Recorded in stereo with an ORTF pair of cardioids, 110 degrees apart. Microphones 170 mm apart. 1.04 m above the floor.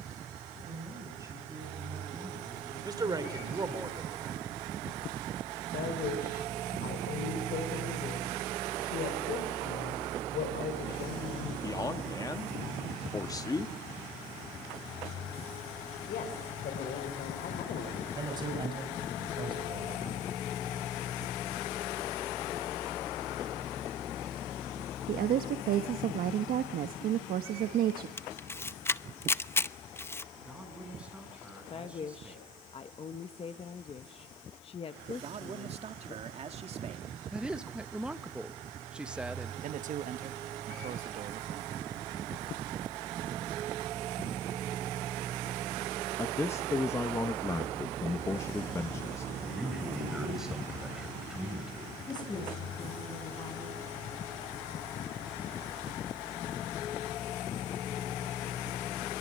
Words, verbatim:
Mister Rankin, you are mortal. Beyond hand? Forsooth? Yes. The others were phases of light and darkness in the forces of nature. I wish. I only say that I wish. She had God wouldn't have stopped her as she spake. That is quite remarkable, she said, and, and the two entered and closed the door. At this, there was ironic laughter from the Force of Adventures. Usually there is some connection between the two. This is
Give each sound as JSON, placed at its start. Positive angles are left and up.
{"t": 0.6, "sound": "a woman speaking", "azimuth_deg": -25, "distance_m": 8.5}
{"t": 2.8, "sound": "a man speaking", "azimuth_deg": -20, "distance_m": 3.0}
{"t": 5.7, "sound": "a woman speaking", "azimuth_deg": 65, "distance_m": 4.5}
{"t": 11.6, "sound": "a man speaking", "azimuth_deg": 20, "distance_m": 2.0}
{"t": 16.1, "sound": "a woman speaking", "azimuth_deg": 60, "distance_m": 4.5}
{"t": 18.1, "sound": "a man speaking", "azimuth_deg": -25, "distance_m": 6.5}
{"t": 25.1, "sound": "a woman speaking", "azimuth_deg": -60, "distance_m": 1.3}
{"t": 28.2, "sound": "a camera shutter", "azimuth_deg": 15, "distance_m": 0.6}
{"t": 30.4, "sound": "a man speaking", "azimuth_deg": -5, "distance_m": 8.0}
{"t": 31.7, "sound": "a woman speaking", "azimuth_deg": 35, "distance_m": 1.1}
{"t": 35.1, "sound": "a man speaking", "azimuth_deg": -40, "distance_m": 1.9}
{"t": 37.3, "sound": "a man speaking", "azimuth_deg": -5, "distance_m": 0.9}
{"t": 39.6, "sound": "a man speaking", "azimuth_deg": -50, "distance_m": 1.0}
{"t": 46.2, "sound": "a man speaking", "azimuth_deg": 15, "distance_m": 1.1}
{"t": 49.4, "sound": "a man speaking", "azimuth_deg": -5, "distance_m": 6.5}
{"t": 52.1, "sound": "a woman speaking", "azimuth_deg": 25, "distance_m": 8.5}